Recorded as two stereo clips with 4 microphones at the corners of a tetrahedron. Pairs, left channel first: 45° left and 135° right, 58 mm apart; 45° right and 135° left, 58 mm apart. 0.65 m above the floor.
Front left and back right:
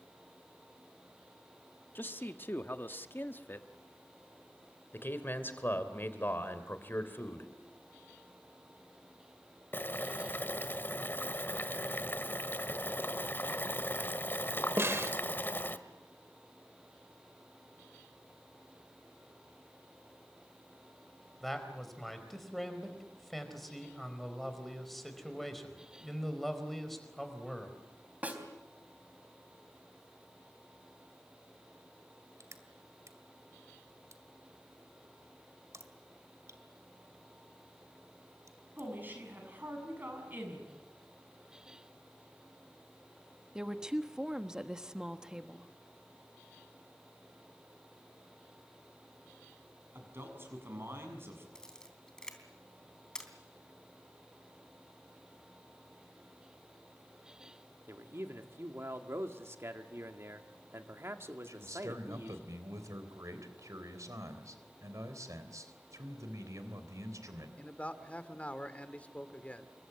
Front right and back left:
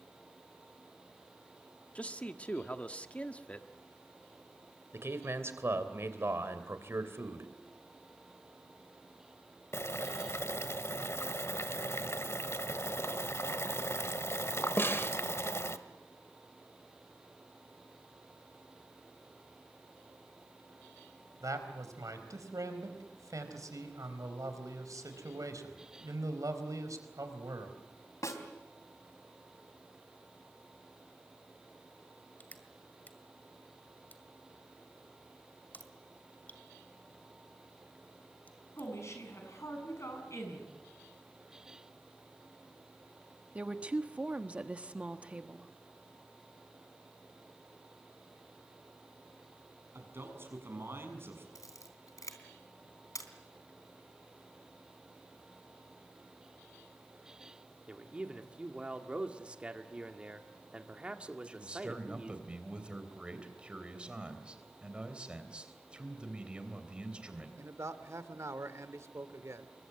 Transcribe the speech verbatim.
Just see, too, how those skins fit. The Caveman's Club made law and procured food. That was my dithyrambic fantasy on the loveliest situation, in the loveliest of worlds. Only she had hardly got any. There were two forms at this small table. Adults with the minds of There were even a few wild roses scattered here and there, and perhaps it was the sight of staring up at me with her great, curious eyes, and I sensed, through the medium of the instrument. In about half an hour, Andy spoke again.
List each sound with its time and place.
1.9 s a man speaking: 10° left, 1.3 m
4.9 s a man speaking: 95° left, 2.5 m
9.7 s boiling: 10° right, 1.5 m
14.8 s a snare drum: 90° right, 1.3 m
21.4 s a man speaking: 130° left, 4.5 m
28.2 s a snare drum: 70° right, 3.5 m
32.4 s crushing: 105° right, 2.5 m
38.8 s a woman speaking: 80° right, 7 m
43.5 s a woman speaking: 160° left, 1.1 m
50.0 s a man speaking: straight behind, 6.5 m
51.5 s a camera shutter: 35° right, 3.5 m
57.9 s a man speaking: 160° right, 1.9 m
61.5 s a man speaking: 155° right, 3 m
67.6 s a man speaking: 110° left, 1.8 m